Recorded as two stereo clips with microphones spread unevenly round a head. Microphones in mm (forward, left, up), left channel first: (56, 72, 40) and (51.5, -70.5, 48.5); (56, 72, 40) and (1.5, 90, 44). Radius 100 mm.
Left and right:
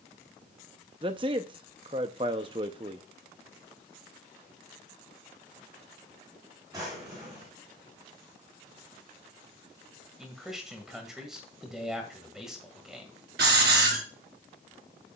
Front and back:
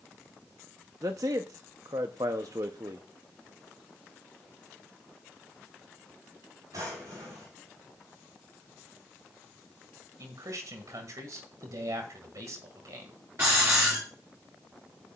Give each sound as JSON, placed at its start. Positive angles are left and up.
{"t": 1.0, "sound": "a man speaking", "azimuth_deg": -155, "distance_m": 0.5}
{"t": 6.7, "sound": "a drawer", "azimuth_deg": -160, "distance_m": 5.5}
{"t": 10.2, "sound": "a man speaking", "azimuth_deg": 180, "distance_m": 1.7}
{"t": 13.4, "sound": "a hiss", "azimuth_deg": -125, "distance_m": 1.6}